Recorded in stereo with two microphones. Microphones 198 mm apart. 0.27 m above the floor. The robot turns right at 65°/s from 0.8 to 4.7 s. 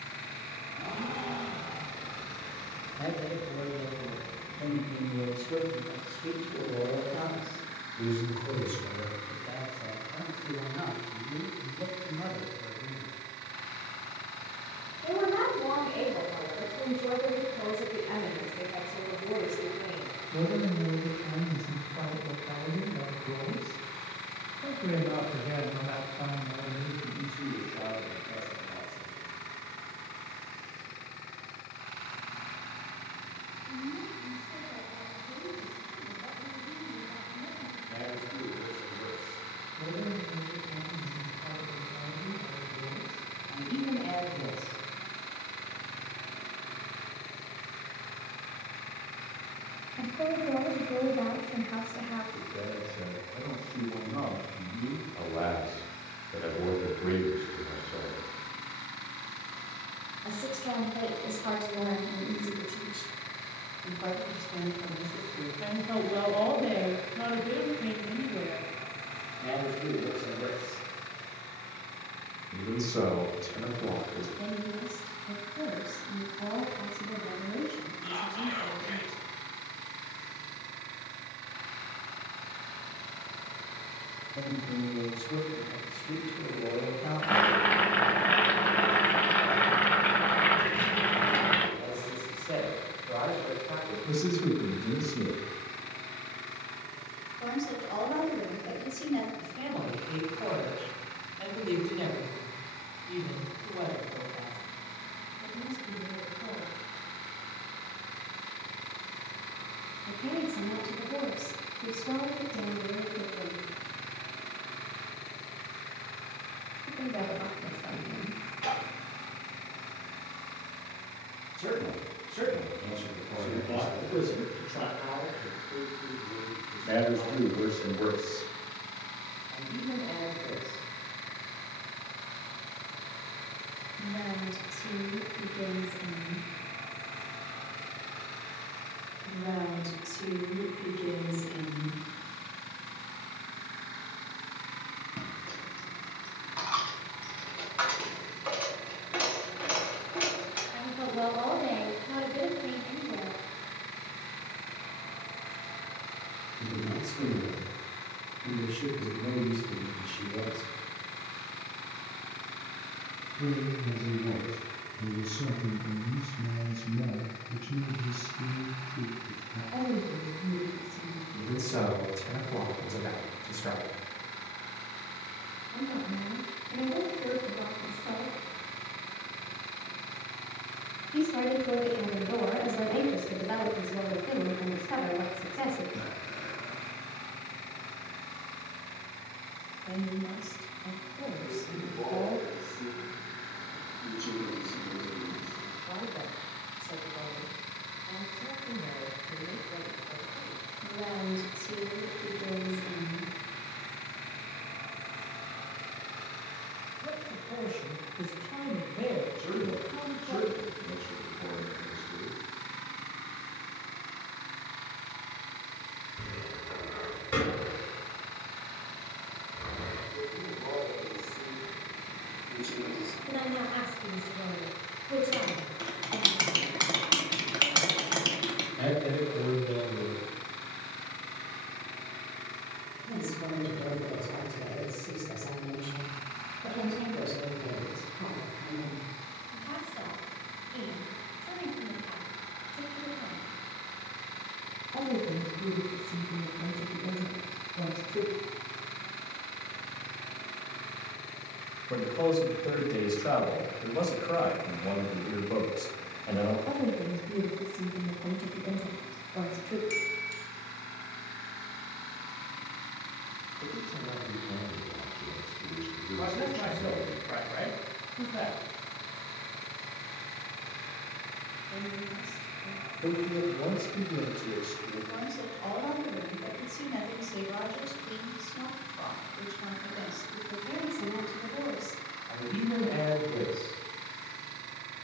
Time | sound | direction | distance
0.8 | a gasp | 55° right | 1.9 m
3.0 | a man speaking | 30° left | 1.0 m
4.6 | a man speaking | 40° left (ahead or behind) | 2.0 m
8.0 | a man speaking | 10° left (ahead or behind) | 1.1 m
9.3 | a man speaking | 10° right (ahead or behind) | 1.1 m
15.0 | a woman speaking | 10° left (ahead or behind) | 1.6 m
20.3 | a woman speaking | 20° right (ahead or behind) | 0.9 m
27.1 | a man speaking | 10° right (ahead or behind) | 1.8 m
33.6 | a woman speaking | 5° right (ahead or behind) | 1.3 m
37.9 | a man speaking | 35° left (ahead or behind) | 1.6 m
39.8 | a woman speaking | 20° right (ahead or behind) | 1.5 m
43.5 | a man speaking | 30° left (ahead or behind) | 1.6 m
50.0 | a woman speaking | 5° left (ahead or behind) | 0.9 m
52.3 | a man speaking | 25° right (ahead or behind) | 1.1 m
55.1 | a man speaking | 10° left (ahead or behind) | 1.0 m
60.2 | a woman speaking | 25° right (ahead or behind) | 1.0 m
63.8 | a woman speaking | 5° right (ahead or behind) | 1.2 m
65.6 | a woman speaking | 10° right (ahead or behind) | 0.9 m
69.4 | a man speaking | 5° left (ahead or behind) | 1.8 m
72.5 | a man speaking | 20° right (ahead or behind) | 0.9 m
74.4 | a woman speaking | 10° left (ahead or behind) | 1.5 m
78.0 | whispering | 25° left (ahead or behind) | 2 m
84.3 | a man speaking | 25° left (ahead or behind) | 1.0 m
87.2 | boiling | 10° left (ahead or behind) | 0.5 m
91.8 | a man speaking | 25° right (ahead or behind) | 1.5 m
94.0 | a man speaking | 15° right (ahead or behind) | 1.0 m
97.4 | a woman speaking | 40° left (ahead or behind) | 1.9 m
99.4 | a man speaking | 35° right (ahead or behind) | 1.2 m
105.4 | a woman speaking | 5° right (ahead or behind) | 1.4 m
110.1 | a woman speaking | 10° left (ahead or behind) | 2 m
116.9 | a woman speaking | 10° right (ahead or behind) | 0.9 m
118.6 | tapping | 60° right (ahead or behind) | 2 m
121.6 | a man speaking | 40° right (ahead or behind) | 1.6 m
123.4 | a man speaking | 30° left (ahead or behind) | 1.4 m
125.0 | a man speaking | 10° right (ahead or behind) | 1.5 m
126.8 | a man speaking | 20° left (ahead or behind) | 1.1 m
129.5 | a man speaking | 20° left (ahead or behind) | 1.1 m
134.0 | a woman speaking | centre (ahead or behind) | 1.0 m
139.2 | a woman speaking | 40° right (ahead or behind) | 1.9 m
145.2 | a dropped coin | 10° right (ahead or behind) | 0.9 m
150.7 | a woman speaking | 10° right (ahead or behind) | 1.1 m
156.6 | a man speaking | 5° right (ahead or behind) | 1.1 m
163.4 | a man speaking | centre (ahead or behind) | 1.8 m
169.7 | a woman speaking | 35° right (ahead or behind) | 1.2 m
171.3 | a man speaking | 15° left (ahead or behind) | 1.4 m
175.7 | a woman speaking | 45° right (ahead or behind) | 1.5 m
181.1 | a woman speaking | 5° left (ahead or behind) | 1.4 m
185.9 | breathing | 20° left (ahead or behind) | 2 m
189.8 | a woman speaking | 15° left (ahead or behind) | 1.2 m
191.4 | a man speaking | 15° left (ahead or behind) | 2 m
195.8 | a woman speaking | 25° left (ahead or behind) | 1.3 m
200.8 | a woman speaking | 10° right (ahead or behind) | 1.1 m
207.0 | a man speaking | 5° right (ahead or behind) | 1.1 m
209.4 | a man speaking | 30° right (ahead or behind) | 1.7 m
216.2 | a cupboard door | 10° left (ahead or behind) | 0.9 m
220.1 | a man speaking | 30° left (ahead or behind) | 2 m
223.3 | a woman speaking | 25° right (ahead or behind) | 1.0 m
225.3 | writing | 20° right (ahead or behind) | 0.5 m
228.8 | a man speaking | 30° right (ahead or behind) | 1.5 m
233.1 | a woman speaking | 25° left (ahead or behind) | 2 m
239.5 | a woman speaking | 25° left (ahead or behind) | 1.2 m
244.9 | a woman speaking | 50° left (ahead or behind) | 2 m
251.9 | a man speaking | 20° left (ahead or behind) | 0.9 m
256.7 | a woman speaking | 15° right (ahead or behind) | 1.0 m
259.9 | a chime | 70° left (ahead or behind) | 0.8 m
263.6 | a man speaking | 25° left (ahead or behind) | 1.1 m
266.2 | a man speaking | 10° left (ahead or behind) | 1.8 m
271.7 | a woman speaking | 5° left (ahead or behind) | 1.4 m
273.0 | a man speaking | 25° left (ahead or behind) | 1.0 m
275.1 | a woman speaking | 20° left (ahead or behind) | 1.2 m
280.5 | a woman speaking | 15° right (ahead or behind) | 1.5 m
282.3 | a man speaking | 25° left (ahead or behind) | 1.0 m